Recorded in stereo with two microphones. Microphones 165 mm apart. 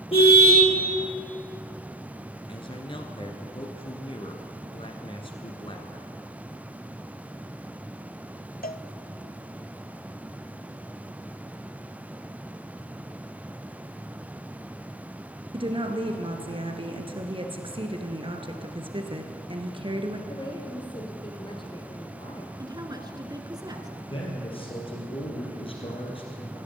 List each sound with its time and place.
0.1 s a car horn: 35° left (ahead or behind), 3.5 m
2.5 s a man speaking: 30° left (ahead or behind), 1.3 m
8.6 s a cowbell: 65° left (ahead or behind), 0.6 m
15.5 s a woman speaking: 35° right (ahead or behind), 1.5 m
20.3 s a woman speaking: 30° left (ahead or behind), 1.7 m
22.6 s a woman speaking: 25° right (ahead or behind), 1.1 m
24.0 s a man speaking: 35° left (ahead or behind), 3.5 m